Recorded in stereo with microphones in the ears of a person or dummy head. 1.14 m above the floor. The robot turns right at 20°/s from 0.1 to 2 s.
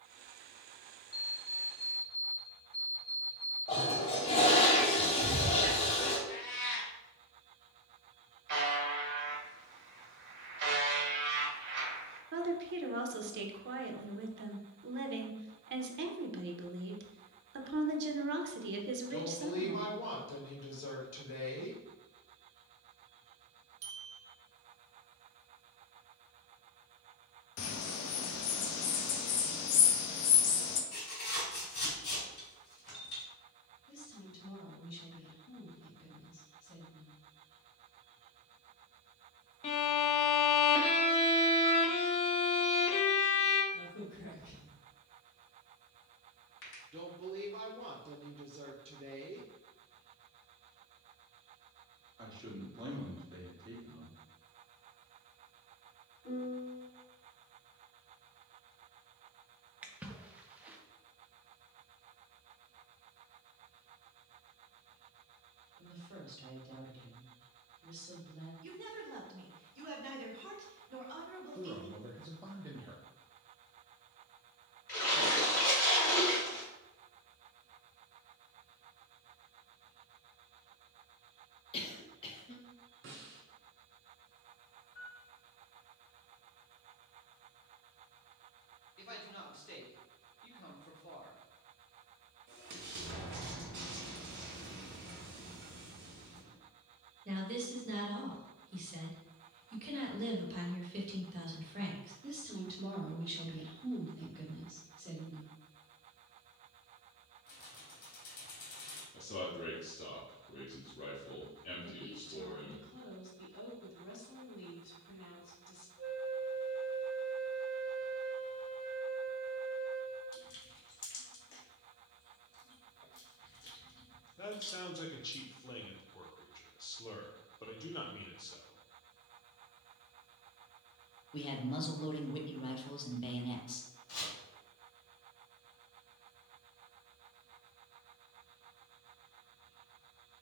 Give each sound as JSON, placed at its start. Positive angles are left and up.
{"t": 1.1, "sound": "an alarm clock", "side_deg": 65, "distance_m": 1.7}
{"t": 3.7, "sound": "a toilet flushing", "side_deg": 30, "distance_m": 0.9}
{"t": 6.3, "sound": "a cat meowing", "side_deg": 50, "distance_m": 1.1}
{"t": 8.5, "sound": "a buzzer", "side_deg": -60, "distance_m": 1.3}
{"t": 12.3, "sound": "a woman speaking", "side_deg": -60, "distance_m": 0.7}
{"t": 19.1, "sound": "a woman speaking", "side_deg": 85, "distance_m": 1.4}
{"t": 23.8, "sound": "a bell", "side_deg": -40, "distance_m": 1.2}
{"t": 27.6, "sound": "a bird", "side_deg": 85, "distance_m": 0.6}
{"t": 30.9, "sound": "tearing paper", "side_deg": 60, "distance_m": 1.7}
{"t": 33.9, "sound": "a woman speaking", "side_deg": 80, "distance_m": 1.9}
{"t": 39.6, "sound": "a violin", "side_deg": 35, "distance_m": 0.5}
{"t": 43.7, "sound": "a crack", "side_deg": 70, "distance_m": 1.5}
{"t": 46.9, "sound": "a woman speaking", "side_deg": -30, "distance_m": 0.5}
{"t": 52.2, "sound": "a man speaking", "side_deg": -25, "distance_m": 1.1}
{"t": 56.2, "sound": "a piano", "side_deg": 65, "distance_m": 1.9}
{"t": 59.8, "sound": "a splash", "side_deg": -5, "distance_m": 0.5}
{"t": 65.8, "sound": "a woman speaking", "side_deg": -45, "distance_m": 1.3}
{"t": 68.6, "sound": "a woman speaking", "side_deg": -45, "distance_m": 1.2}
{"t": 71.5, "sound": "a man speaking", "side_deg": -15, "distance_m": 0.5}
{"t": 74.9, "sound": "a splash", "side_deg": 50, "distance_m": 1.7}
{"t": 81.7, "sound": "a cough", "side_deg": 30, "distance_m": 0.7}
{"t": 83.0, "sound": "a snare drum", "side_deg": -55, "distance_m": 1.4}
{"t": 85.0, "sound": "a piano", "side_deg": 65, "distance_m": 2.0}
{"t": 89.0, "sound": "a man speaking", "side_deg": 40, "distance_m": 0.9}
{"t": 92.5, "sound": "an explosion", "side_deg": -50, "distance_m": 1.2}
{"t": 97.2, "sound": "a woman speaking", "side_deg": -40, "distance_m": 1.3}
{"t": 102.2, "sound": "a woman speaking", "side_deg": -20, "distance_m": 1.3}
{"t": 107.5, "sound": "keys jangling", "side_deg": 55, "distance_m": 1.2}
{"t": 109.1, "sound": "a man speaking", "side_deg": 35, "distance_m": 0.7}
{"t": 111.8, "sound": "a woman speaking", "side_deg": 80, "distance_m": 1.3}
{"t": 116.0, "sound": "a flute", "side_deg": -25, "distance_m": 0.7}
{"t": 120.3, "sound": "crushing", "side_deg": 70, "distance_m": 1.3}
{"t": 124.4, "sound": "a man speaking", "side_deg": 20, "distance_m": 0.5}
{"t": 131.3, "sound": "a man speaking", "side_deg": 30, "distance_m": 0.8}
{"t": 134.1, "sound": "chopping", "side_deg": 70, "distance_m": 1.9}